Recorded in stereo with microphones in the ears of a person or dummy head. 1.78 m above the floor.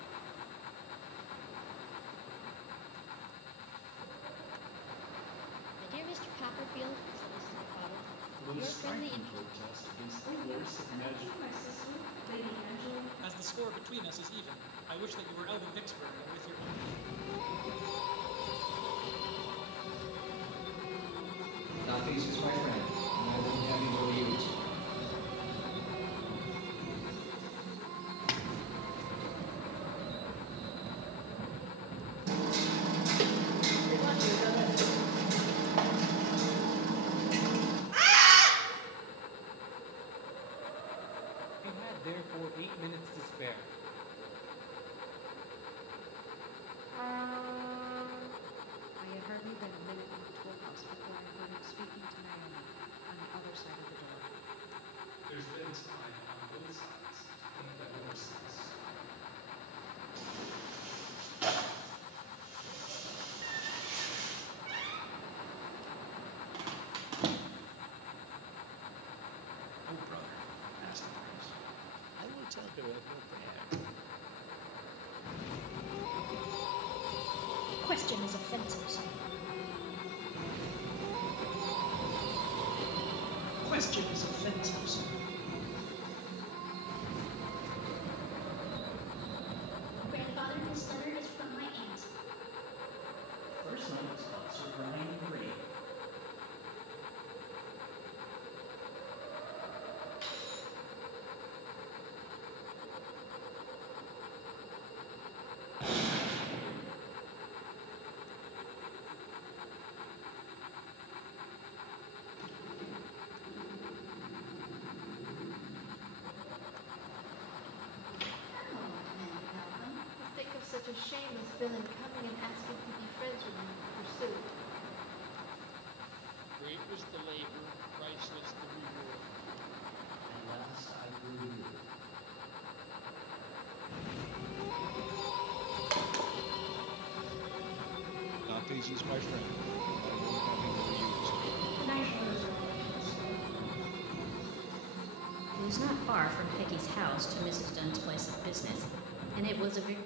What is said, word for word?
My dear Mister Copperfield, said his stepfather, your Most friendly striking protest against the Oh, force yes. of I magic. think my sister, Lady Angela. As the score between us is even, I wish that you were out of Vicksburg and with your. Nothing's just my friend, and I wouldn't have you know you too. We had therefore eight minutes to spare. I had hardly been a minute in the toolhouse before I heard him speaking to Naomi on the other side of the door. There's been time on both sides to think that over since. Oh, brother, ask the priest. I will tell her of your prayer. The question is offensive, son. The question is offensive, son. Grandfather, this letter is from my aunt. The first knight was called Sir Brian Grey. Hello, Commander Malcolm. To think of such a shameless villain coming and asking to be friends with you, forsooth. Great was the labor, priceless the reward. At last I grew weary. Nothing's just my friend, and I won't have you know you too. The night orders are all cancelled. It was not far from Peggy's house to Missus Dunn's place of business, and it was a very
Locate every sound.
5.8 s a woman speaking: 40° left (ahead or behind), 0.9 m
8.4 s a man speaking: 15° left (ahead or behind), 1.2 m
10.2 s a woman speaking: 65° left (ahead or behind), 3 m
13.2 s a man speaking: 65° right (ahead or behind), 1.3 m
21.9 s a man speaking: 45° left (ahead or behind), 2.5 m
28.3 s a splash: 45° left (ahead or behind), 0.8 m
32.3 s hammering: 45° right (ahead or behind), 1.4 m
37.9 s a scream: 65° right (ahead or behind), 2.0 m
41.6 s a man speaking: 15° left (ahead or behind), 1.0 m
46.9 s a trumpet: 15° right (ahead or behind), 1.2 m
49.0 s a woman speaking: 60° left (ahead or behind), 0.6 m
55.3 s a man speaking: 70° left (ahead or behind), 6.5 m
60.1 s tearing paper: 10° right (ahead or behind), 3.5 m
63.4 s a squeak: 25° right (ahead or behind), 1.0 m
69.9 s a man speaking: 70° right (ahead or behind), 1.6 m
72.2 s a man speaking: 70° right (ahead or behind), 0.5 m
73.7 s knocking: 55° right (ahead or behind), 1.0 m
77.7 s a woman speaking: 20° left (ahead or behind), 1.2 m
83.5 s a woman speaking: 80° left, 2.5 m
90.1 s a woman speaking: 55° left (ahead or behind), 5 m
93.5 s a man speaking: 30° right (ahead or behind), 2.5 m
100.2 s cutlery clinking: 45° left (ahead or behind), 2.5 m
105.8 s a gunshot: 5° left (ahead or behind), 1.9 m
112.4 s a sliding door: 45° left (ahead or behind), 3.5 m
118.5 s a woman speaking: 85° left, 7 m
120.2 s a woman speaking: 15° left (ahead or behind), 1.1 m
126.6 s a woman speaking: 40° right (ahead or behind), 0.9 m
130.3 s a man speaking: 50° right (ahead or behind), 2.5 m
135.9 s a crack: 50° right (ahead or behind), 1.4 m
138.5 s a man speaking: 50° right (ahead or behind), 0.6 m
141.8 s a woman speaking: 60° left (ahead or behind), 4 m
145.6 s a woman speaking: 45° right (ahead or behind), 1.2 m